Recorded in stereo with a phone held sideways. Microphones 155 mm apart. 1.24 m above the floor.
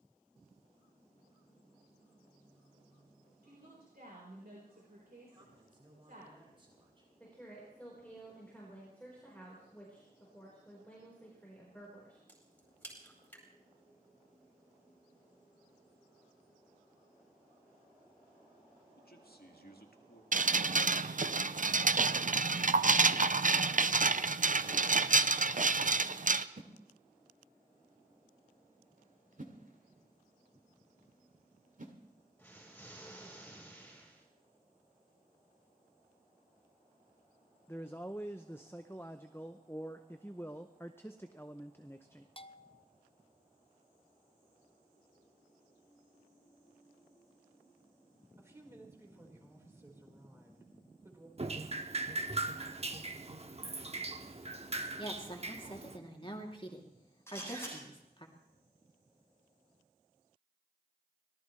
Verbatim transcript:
She looked down the notes of her cases, sadly. The curate, still pale and trembling, searched the house, which, of course, was blamelessly free of burglars. The gypsies use it to There is always the psychological, or, if you will, artistic element in exchange. A few minutes before the officers arrived, the dwarf... Yes, I have said it and I now repeat it. Our destinies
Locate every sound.
3.4 s a woman speaking: 75° right (ahead or behind), 4.5 m
5.3 s a man speaking: 30° right (ahead or behind), 6.5 m
7.2 s a woman speaking: 10° left (ahead or behind), 4.5 m
12.3 s a crack: 10° left (ahead or behind), 4.5 m
19.0 s a man speaking: 80° left, 2 m
20.3 s dripping: 55° right (ahead or behind), 0.5 m
26.6 s a whoosh: 60° right (ahead or behind), 1.8 m
32.4 s an explosion: 10° left (ahead or behind), 4.5 m
37.7 s a man speaking: 15° left (ahead or behind), 0.6 m
42.4 s a bell: 35° left (ahead or behind), 0.5 m
48.4 s a woman speaking: 15° right (ahead or behind), 4.5 m
51.4 s dripping: 40° right (ahead or behind), 1.0 m
55.0 s a woman speaking: 35° left (ahead or behind), 3 m
57.3 s a camera shutter: 15° left (ahead or behind), 10 m